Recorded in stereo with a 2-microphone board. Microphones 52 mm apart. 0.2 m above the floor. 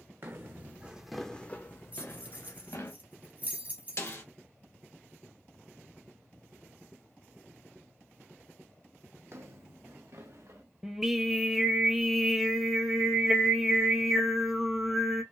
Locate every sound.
0.2 s footsteps: 50° right (ahead or behind), 1.0 m; by 2.9 s 70° left (ahead or behind), 1.6 m
1.9 s keys jangling: 30° right (ahead or behind), 1.0 m
4.0 s a snare drum: 60° left (ahead or behind), 1.5 m
9.3 s footsteps: 55° right (ahead or behind), 0.5 m; by 10.6 s 65° right (ahead or behind), 1.7 m
10.8 s singing: 10° right (ahead or behind), 0.8 m